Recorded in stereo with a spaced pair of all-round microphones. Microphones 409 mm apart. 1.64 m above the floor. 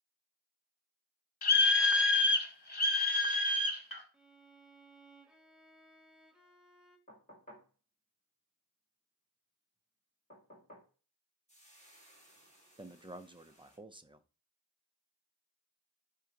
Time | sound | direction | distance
1.4 | a scream | 65° left (ahead or behind) | 0.7 m
4.1 | a violin | centre (ahead or behind) | 0.9 m
7.1 | knocking | 20° left (ahead or behind) | 4.5 m
11.5 | frying | 15° left (ahead or behind) | 1.8 m
12.8 | a man speaking | 10° right (ahead or behind) | 0.6 m